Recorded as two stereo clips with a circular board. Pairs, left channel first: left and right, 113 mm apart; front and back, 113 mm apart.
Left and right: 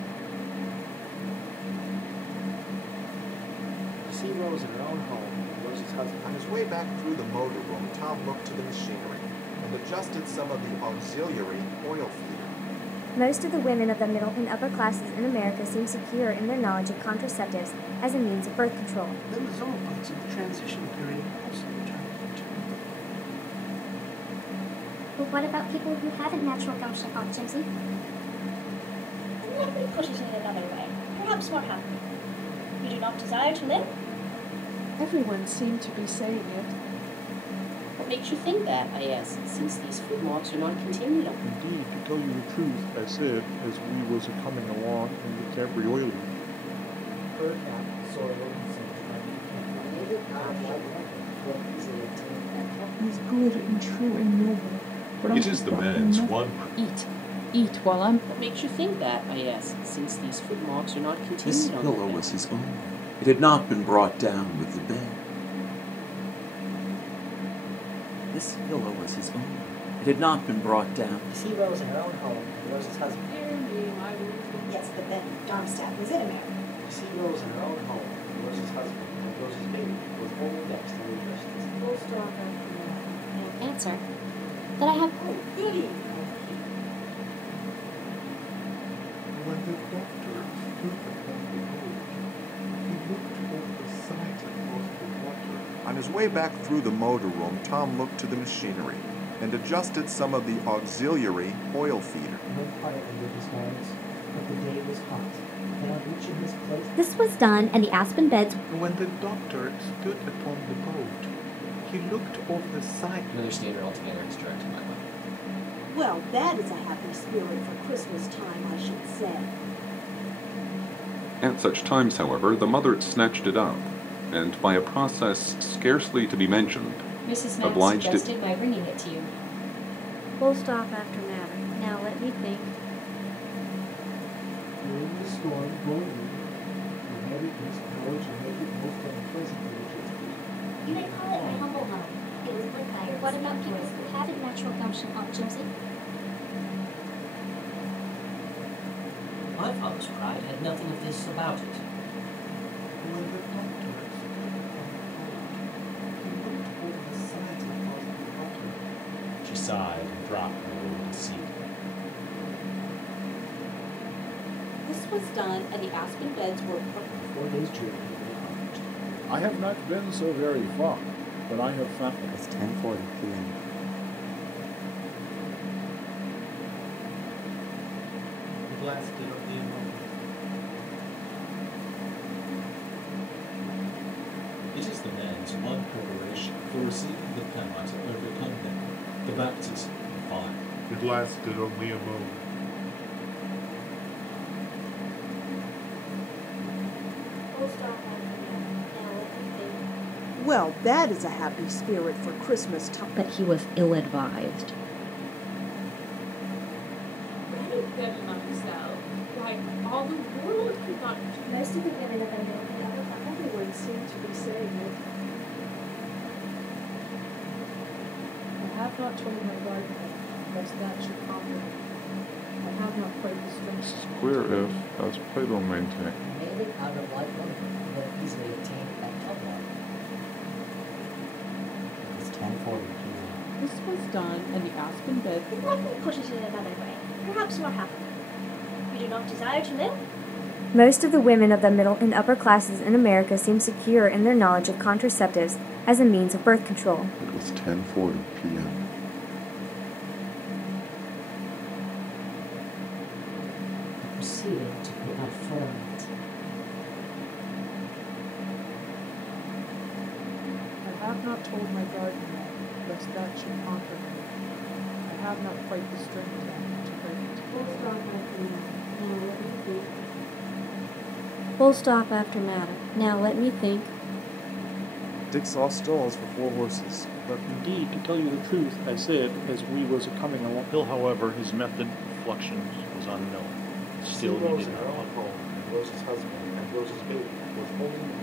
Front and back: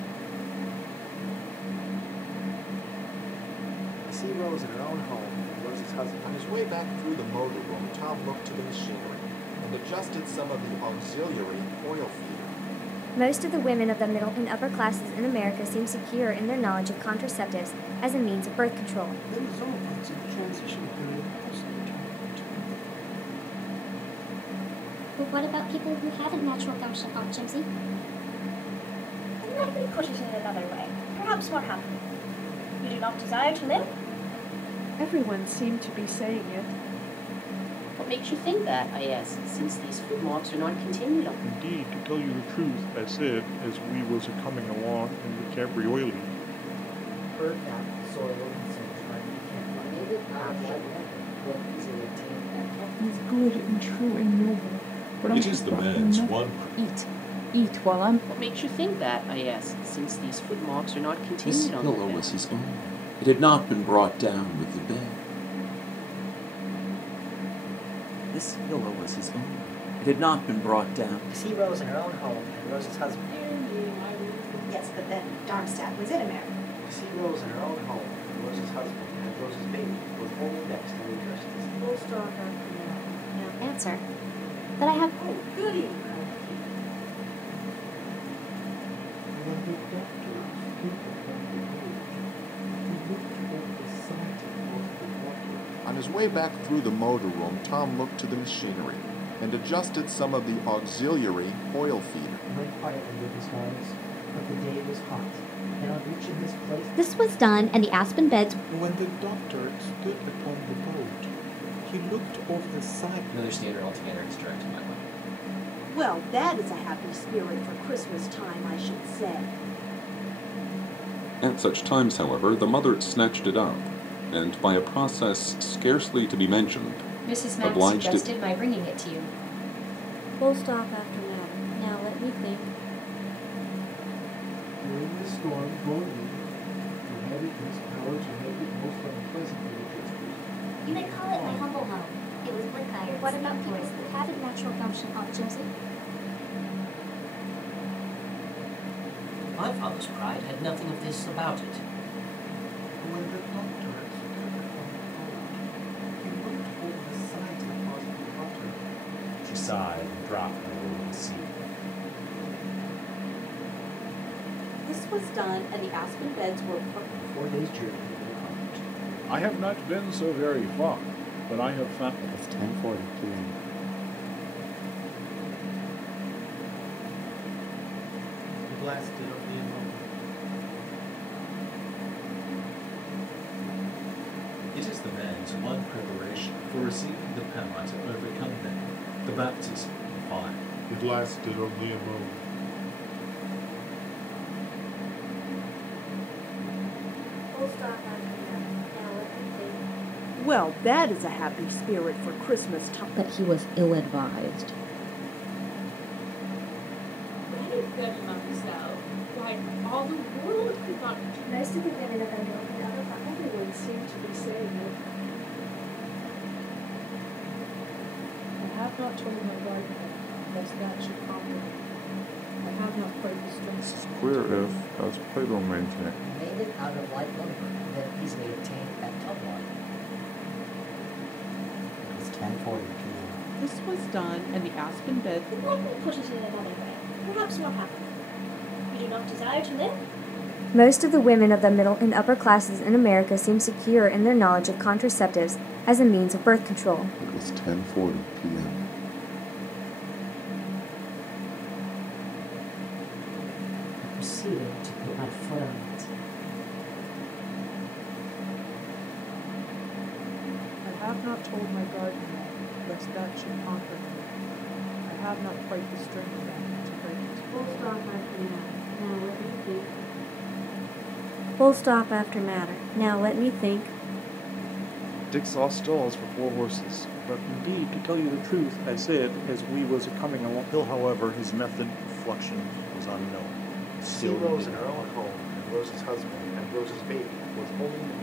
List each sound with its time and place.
4.1 s a man speaking: 60° right, 1.1 m
6.2 s a man speaking: 140° right, 2 m
13.2 s a woman speaking: 95° left, 0.6 m
19.3 s a man speaking: 5° left, 1.8 m
25.2 s a woman speaking: 155° right, 1.7 m
29.4 s a woman speaking: 75° right, 3.5 m
35.0 s a woman speaking: 110° right, 1.3 m
38.0 s a woman speaking: 80° right, 4 m
41.4 s a man speaking: 75° right, 0.7 m
47.4 s a man speaking: 70° right, 3 m
49.7 s a man speaking: 65° left, 3 m
53.0 s a woman speaking: 60° right, 1.0 m
55.3 s a man speaking: 170° right, 1.9 m
56.8 s a woman speaking: 125° left, 0.8 m
58.3 s a woman speaking: 80° right, 1.3 m
61.5 s a woman speaking: 35° left, 1.1 m
68.3 s a woman speaking: 45° left, 1.0 m
71.3 s a man speaking: 90° right, 3.5 m
73.3 s a woman speaking: 170° left, 1.6 m
74.7 s a woman speaking: 85° left, 6 m
76.9 s a man speaking: 100° left, 6 m
81.8 s a woman speaking: 90° left, 4 m
83.6 s a woman speaking: 60° right, 1.4 m
85.2 s a woman speaking: 70° left, 3.5 m
89.3 s a man speaking: 175° left, 1.8 m
95.8 s a man speaking: 30° right, 0.7 m
102.5 s a man speaking: 80° left, 5 m
107.0 s a woman speaking: 65° right, 0.5 m
108.7 s a man speaking: 170° right, 1.6 m
113.3 s a man speaking: 115° right, 3.5 m
115.9 s a woman speaking: 95° right, 4 m
121.4 s a man speaking: 15° right, 0.9 m
127.3 s a woman speaking: 85° left, 4 m
130.4 s a woman speaking: 15° left, 1.0 m
134.8 s a man speaking: 105° left, 6.5 m
140.8 s a woman speaking: 90° left, 4.5 m
143.1 s a woman speaking: 120° right, 2.5 m
149.6 s a man speaking: 90° left, 4.5 m
153.0 s a man speaking: 100° left, 7 m
159.4 s a man speaking: 65° left, 3.5 m
164.9 s a woman speaking: 115° left, 2.5 m
167.1 s a man speaking: 100° left, 7 m
169.3 s a man speaking: 100° right, 1.2 m
172.2 s a man speaking: 145° right, 0.8 m
178.7 s a man speaking: 120° right, 4.5 m
184.7 s a man speaking: 100° left, 7.5 m
190.9 s a man speaking: 160° right, 1.6 m
197.5 s a woman speaking: 110° left, 4.5 m
200.4 s a woman speaking: 60° left, 0.6 m
203.2 s a woman speaking: 165° right, 0.7 m
207.3 s a woman speaking: 50° left, 3 m
211.5 s a woman speaking: 65° left, 5 m
213.2 s a woman speaking: 150° right, 1.7 m
218.6 s a woman speaking: 135° right, 3 m
223.8 s a man speaking: 150° left, 0.6 m
226.2 s a man speaking: 85° right, 4.5 m
232.0 s a man speaking: 85° right, 5.5 m
233.6 s a woman speaking: 90° left, 0.7 m
235.5 s a woman speaking: 170° left, 2 m
240.7 s a woman speaking: 40° left, 0.6 m
247.2 s a man speaking: 15° right, 1.0 m
254.0 s a woman speaking: 70° left, 5 m
260.9 s a woman speaking: 130° right, 1.0 m
267.5 s a woman speaking: 105° left, 6 m
271.6 s a woman speaking: 115° left, 0.8 m
275.3 s a man speaking: 70° left, 0.5 m
277.5 s a man speaking: 125° right, 0.9 m
280.7 s a man speaking: 25° right, 0.5 m
284.1 s a man speaking: 95° right, 2 m